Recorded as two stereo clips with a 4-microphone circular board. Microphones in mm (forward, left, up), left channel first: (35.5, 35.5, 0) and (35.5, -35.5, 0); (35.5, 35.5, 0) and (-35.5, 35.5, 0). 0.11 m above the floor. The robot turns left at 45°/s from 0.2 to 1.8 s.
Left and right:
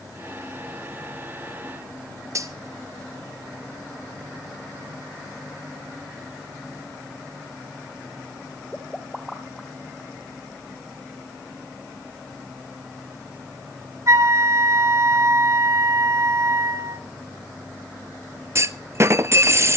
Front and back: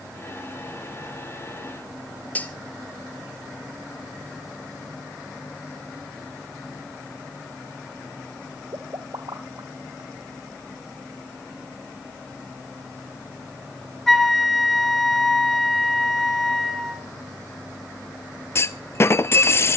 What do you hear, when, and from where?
2.4 s cutlery clinking: 60° right, 1.0 m
8.7 s a pop: straight behind, 2 m
14.1 s a flute: 85° right, 0.9 m
18.6 s a clunk: 45° right, 0.7 m